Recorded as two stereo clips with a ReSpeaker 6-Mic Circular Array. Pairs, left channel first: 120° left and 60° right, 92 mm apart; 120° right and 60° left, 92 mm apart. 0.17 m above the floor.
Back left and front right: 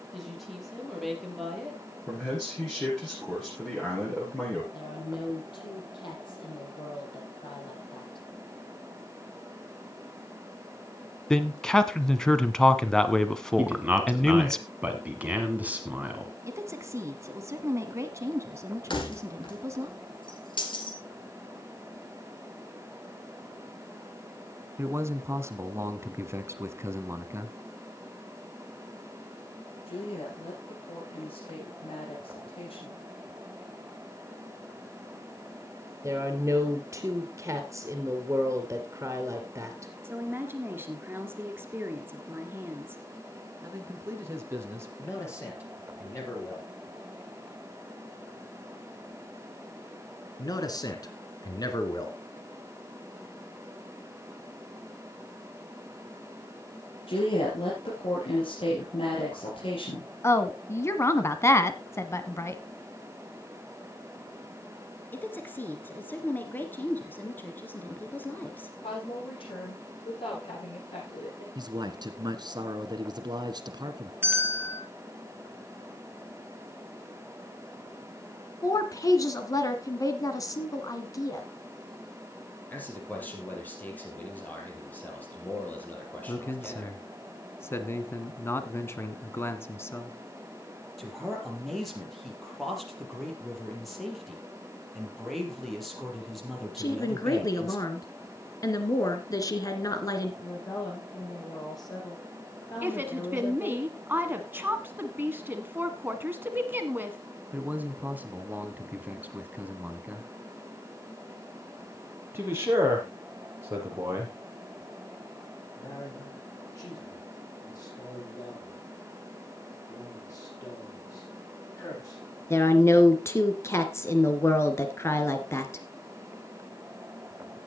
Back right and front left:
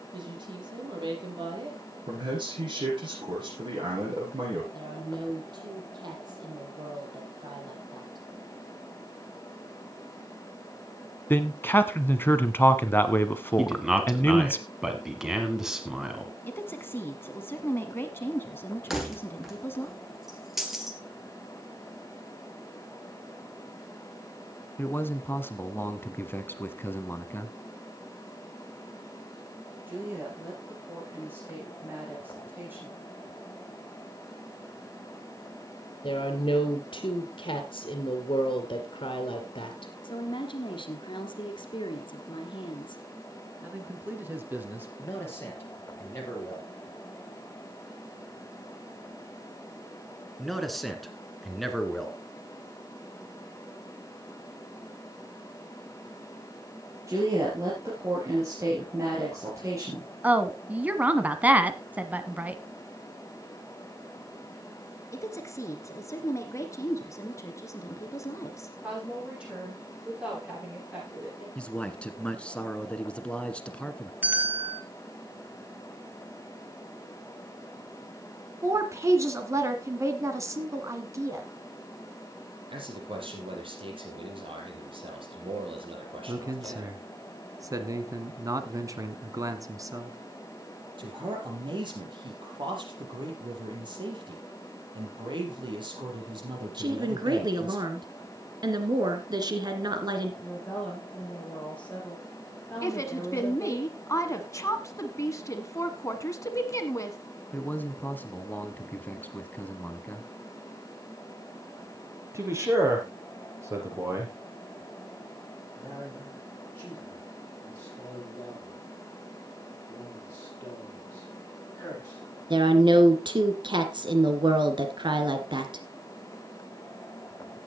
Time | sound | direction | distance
0.1 | a woman speaking | 30° left | 4.5 m
2.1 | a man speaking | 35° left | 7.5 m
4.7 | a woman speaking | 95° left | 6 m
11.3 | a man speaking | 165° right | 1.1 m
13.6 | a man speaking | 15° right | 1.5 m
16.5 | a woman speaking | 80° right | 1.2 m
18.9 | keys jangling | 145° left | 2 m
24.8 | a man speaking | 80° right | 1.1 m
29.9 | a woman speaking | 130° left | 8 m
36.0 | a woman speaking | 120° right | 2 m
40.0 | a woman speaking | 120° right | 2 m
43.6 | a man speaking | 5° right | 2.5 m
45.0 | a man speaking | straight behind | 3 m
50.4 | a man speaking | 150° left | 1.9 m
57.1 | a woman speaking | 115° left | 4.5 m
60.2 | a woman speaking | 110° left | 1.3 m
65.1 | a woman speaking | 175° right | 2.0 m
68.8 | a woman speaking | 135° left | 8.5 m
71.5 | a man speaking | 45° right | 1.6 m
74.2 | a bell | 5° right | 2.5 m
78.6 | a woman speaking | 95° left | 2 m
82.7 | a man speaking | 50° left | 4.5 m
86.3 | a man speaking | 75° left | 1.5 m
91.0 | a man speaking | 30° left | 4.5 m
96.8 | a woman speaking | 80° left | 2 m
100.4 | a woman speaking | 165° left | 6.5 m
102.8 | a woman speaking | 110° right | 1.5 m
107.5 | a man speaking | 90° right | 1.6 m
112.3 | a man speaking | 5° left | 4 m
115.8 | a man speaking | 170° left | 7.5 m
122.5 | a woman speaking | 65° left | 2 m